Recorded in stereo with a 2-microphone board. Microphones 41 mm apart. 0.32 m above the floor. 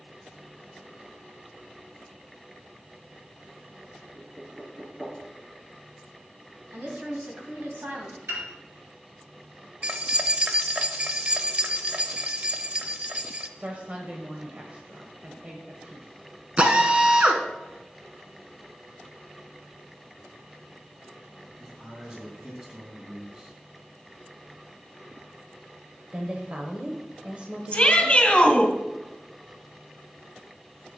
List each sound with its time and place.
4.2 s knocking: 60° right (ahead or behind), 4 m
6.7 s a woman speaking: 55° right (ahead or behind), 2.5 m
8.3 s a piano: 65° right (ahead or behind), 5 m
9.8 s keys jangling: 30° right (ahead or behind), 0.7 m
13.6 s a woman speaking: 40° right (ahead or behind), 1.3 m
16.6 s a drill: 30° right (ahead or behind), 1.2 m
21.6 s a man speaking: 15° right (ahead or behind), 3 m
26.1 s a woman speaking: 30° right (ahead or behind), 1.1 m
27.7 s a shout: 30° left (ahead or behind), 2 m